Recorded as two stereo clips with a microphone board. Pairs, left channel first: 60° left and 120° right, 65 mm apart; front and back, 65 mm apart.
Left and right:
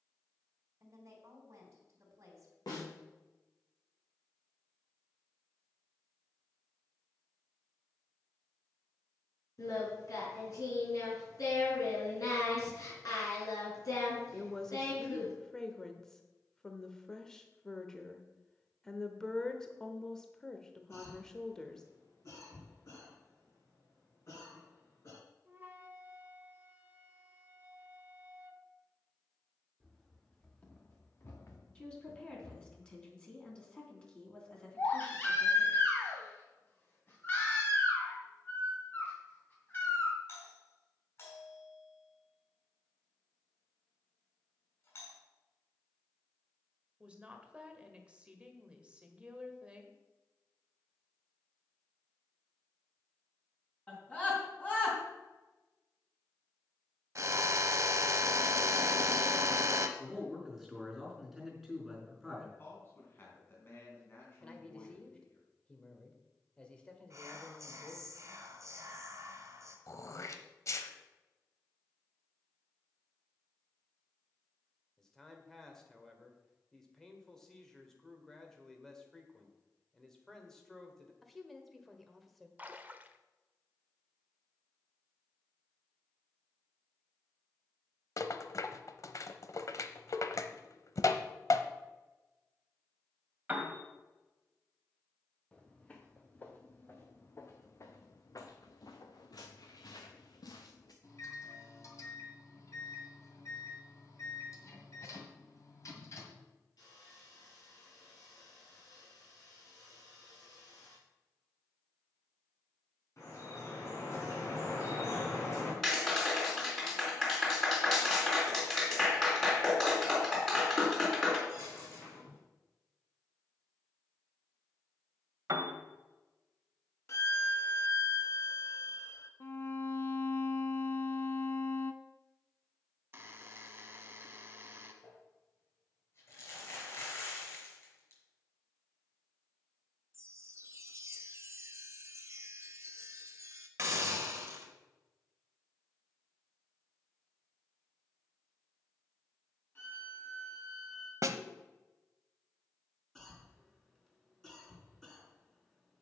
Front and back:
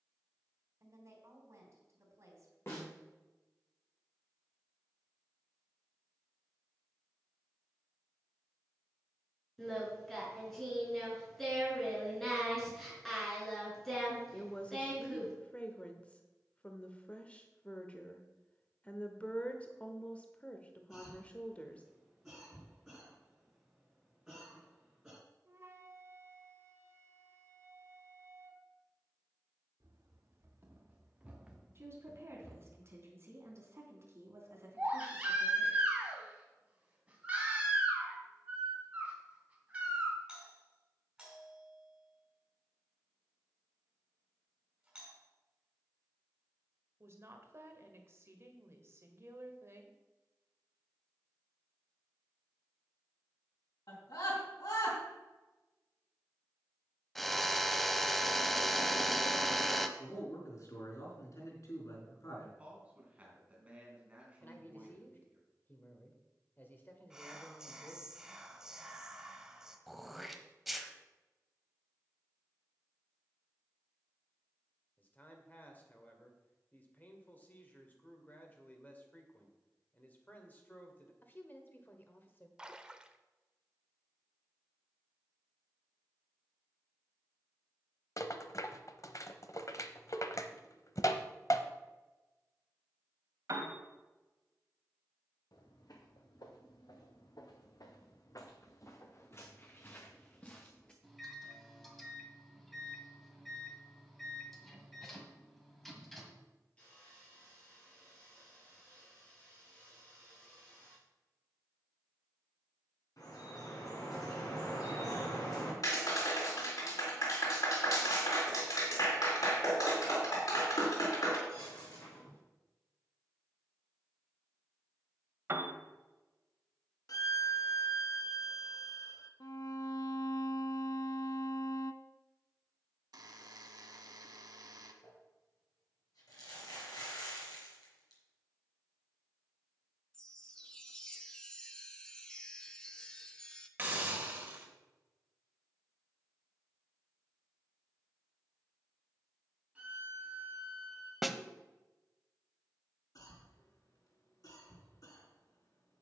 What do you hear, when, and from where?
0.8 s a woman speaking: 155° right, 2.5 m
2.7 s a snare drum: 50° left, 4.5 m
9.6 s singing: 85° left, 3.5 m
14.3 s a woman speaking: 5° right, 0.8 m
20.9 s a cough: 95° left, 4.5 m
25.4 s a flute: 160° right, 1.2 m
29.8 s running footsteps: 140° left, 2.5 m; by 32.8 s 65° left, 2 m
31.8 s a woman speaking: 135° left, 3 m
34.8 s a baby crying: 115° left, 2.5 m
40.3 s a doorbell: 105° left, 5.5 m
47.0 s a woman speaking: 175° left, 1.5 m
53.9 s a scream: 10° right, 4 m
57.1 s a drill: 85° right, 0.8 m
60.0 s a man speaking: 35° right, 4 m
62.6 s a man speaking: 110° left, 3 m
64.4 s a man speaking: straight ahead, 1.4 m
67.1 s whispering: 100° right, 1.8 m
69.9 s throat clearing: 95° left, 0.9 m
75.0 s a man speaking: 15° right, 1.6 m
81.2 s a woman speaking: 30° right, 1.3 m
82.6 s a splash: 120° right, 0.7 m
88.2 s a rattle: 30° left, 0.7 m
93.5 s a piano: straight behind, 2.5 m
95.5 s footsteps: 15° right, 2 m; by 100.9 s 75° left, 1.8 m
101.0 s a microwave: 90° left, 1.8 m
106.8 s sawing: 70° left, 5.5 m
113.2 s dripping: 20° left, 3.5 m
115.8 s a clap: 25° right, 4 m
121.5 s a dropped coin: 15° left, 4 m
125.5 s a piano: 140° right, 1.3 m
127.1 s a violin: 20° left, 0.8 m
129.4 s a violin: 15° left, 0.5 m
133.1 s a buzzer: 175° right, 1.0 m
135.0 s crumpling: 15° left, 4.5 m
140.1 s a chime: 75° right, 0.6 m
143.8 s a hiss: 135° right, 1.7 m
149.8 s a violin: 110° left, 2.5 m
151.2 s a snare drum: 90° right, 0.7 m
153.2 s a cough: 20° right, 3.5 m